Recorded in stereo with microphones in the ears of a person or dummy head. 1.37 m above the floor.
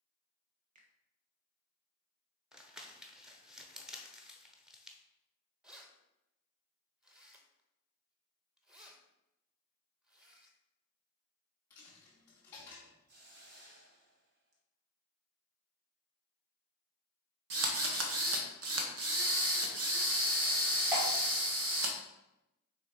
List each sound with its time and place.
0.8 s a finger snap: 40° right (ahead or behind), 1.0 m
2.5 s crumpling: 5° right (ahead or behind), 0.9 m
5.6 s keys jangling: 5° right (ahead or behind), 0.9 m
11.7 s a dropped coin: 20° left (ahead or behind), 1.2 m
13.1 s a hiss: 55° right (ahead or behind), 0.9 m
17.5 s a drill: 80° right, 1.2 m
20.9 s dripping: 10° right (ahead or behind), 2 m